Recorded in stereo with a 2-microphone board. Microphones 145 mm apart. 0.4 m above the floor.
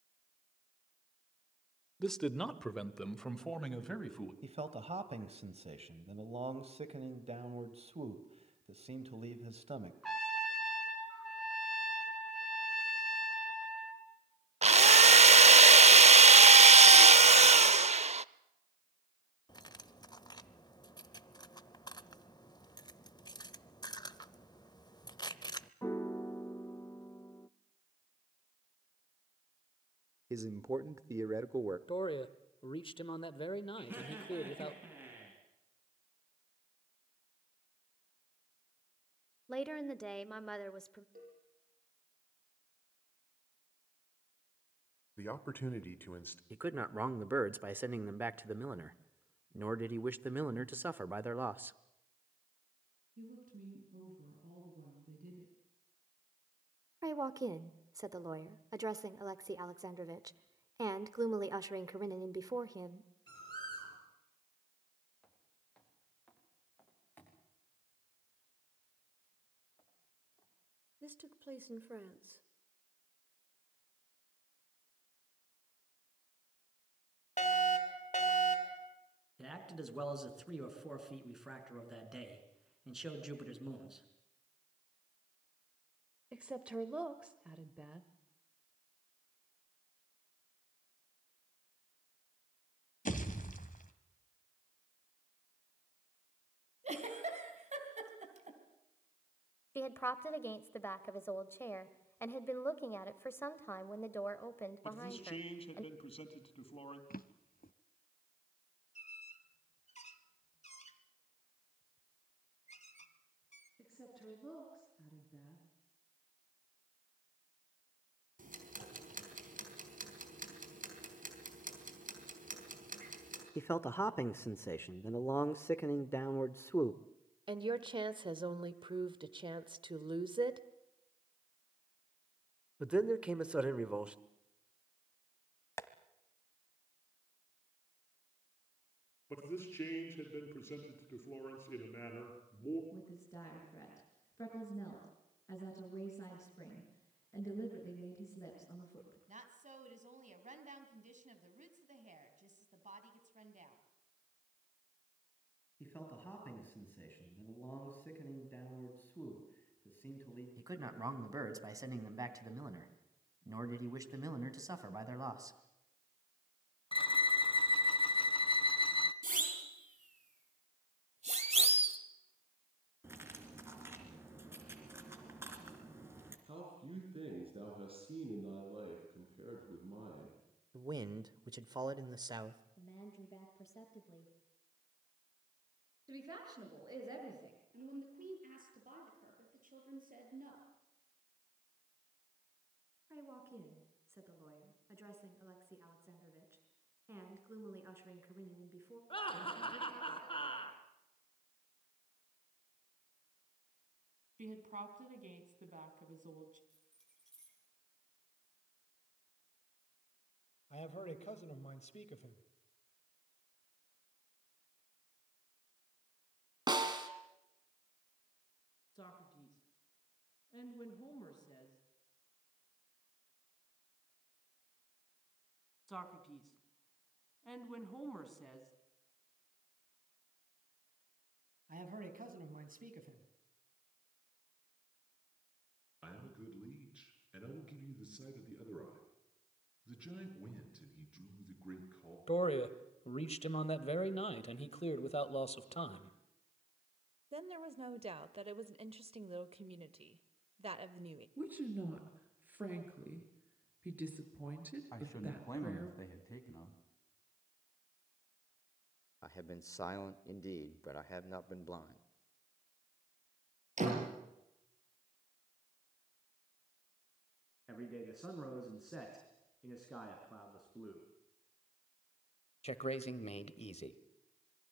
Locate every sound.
2.0 s a man speaking: 5° left (ahead or behind), 1.1 m
4.4 s a man speaking: 45° right (ahead or behind), 1.8 m
10.0 s a trumpet: centre (ahead or behind), 5.5 m
14.6 s a drill: 50° right (ahead or behind), 0.5 m
19.5 s cutlery clinking: 30° left (ahead or behind), 0.7 m
25.8 s a piano: 20° left (ahead or behind), 0.5 m
30.3 s a man speaking: 20° right (ahead or behind), 0.9 m
31.9 s a man speaking: 35° left (ahead or behind), 1.0 m
33.8 s laughter: 15° right (ahead or behind), 5 m
39.5 s a woman speaking: 5° left (ahead or behind), 0.9 m
41.1 s a cowbell: 75° right (ahead or behind), 8.5 m
45.2 s a man speaking: 15° left (ahead or behind), 1.3 m
46.5 s a man speaking: 15° right (ahead or behind), 0.7 m
53.2 s a woman speaking: 70° right (ahead or behind), 6 m
57.0 s a woman speaking: 25° right (ahead or behind), 1.0 m
63.3 s a bird: 30° left (ahead or behind), 7 m
65.2 s footsteps: 5° left (ahead or behind), 5 m; by 70.5 s 20° left (ahead or behind), 11 m
71.0 s a woman speaking: 15° right (ahead or behind), 1.3 m
77.4 s a fire alarm: 55° left (ahead or behind), 4 m
79.4 s a man speaking: 5° right (ahead or behind), 5 m
86.3 s a woman speaking: 5° right (ahead or behind), 1.2 m
93.0 s a pop: 65° left (ahead or behind), 1.7 m
96.8 s a giggle: 55° right (ahead or behind), 3.5 m
99.8 s a woman speaking: 15° left (ahead or behind), 1.5 m
104.8 s a man speaking: 40° left (ahead or behind), 3.5 m
107.1 s a drawer: 80° left, 0.8 m
109.0 s a squeak: 50° left (ahead or behind), 1.5 m
113.8 s a woman speaking: centre (ahead or behind), 6.5 m
118.4 s ticking: 70° right (ahead or behind), 4 m
123.5 s a man speaking: 15° left (ahead or behind), 0.8 m
127.5 s a woman speaking: 35° right (ahead or behind), 1.3 m
132.8 s a man speaking: 5° right (ahead or behind), 1.2 m
135.8 s tapping: 20° left (ahead or behind), 1.3 m
139.3 s a man speaking: 15° left (ahead or behind), 6 m
142.9 s a woman speaking: 20° left (ahead or behind), 7.5 m
149.3 s a woman speaking: 60° right (ahead or behind), 3 m
155.8 s a man speaking: 10° left (ahead or behind), 8.5 m
160.6 s a man speaking: 25° right (ahead or behind), 3 m
166.9 s a violin: 40° left (ahead or behind), 0.8 m
169.2 s a siren: 70° right (ahead or behind), 4.5 m; by 172.0 s 40° right (ahead or behind), 2 m
173.0 s cutlery clinking: 15° right (ahead or behind), 3.5 m
176.5 s a man speaking: 40° right (ahead or behind), 6 m
180.7 s a man speaking: 30° right (ahead or behind), 1.2 m
182.8 s a woman speaking: 20° left (ahead or behind), 7 m
186.1 s a woman speaking: 25° right (ahead or behind), 8 m
187.7 s a woman speaking: 70° right (ahead or behind), 9.5 m
193.1 s a woman speaking: 15° right (ahead or behind), 6 m
199.1 s laughter: 35° left (ahead or behind), 4 m
204.4 s a woman speaking: 65° right (ahead or behind), 4 m
206.7 s keys jangling: 5° left (ahead or behind), 8 m
210.7 s a man speaking: 50° left (ahead or behind), 2.5 m
216.7 s a snare drum: 30° right (ahead or behind), 2.5 m
218.9 s a man speaking: 30° left (ahead or behind), 5.5 m
225.9 s a man speaking: centre (ahead or behind), 3.5 m
231.7 s a man speaking: 70° right (ahead or behind), 3.5 m
236.0 s a man speaking: 5° right (ahead or behind), 7.5 m
242.3 s a man speaking: 45° left (ahead or behind), 1.7 m
247.3 s a woman speaking: 45° right (ahead or behind), 1.2 m
251.4 s a woman speaking: 10° right (ahead or behind), 5.5 m
254.9 s a man speaking: 25° left (ahead or behind), 3.5 m
259.2 s a man speaking: 20° left (ahead or behind), 1.0 m
263.8 s a door slam: 55° right (ahead or behind), 7 m
267.7 s a man speaking: centre (ahead or behind), 4 m
272.6 s a man speaking: 45° left (ahead or behind), 1.5 m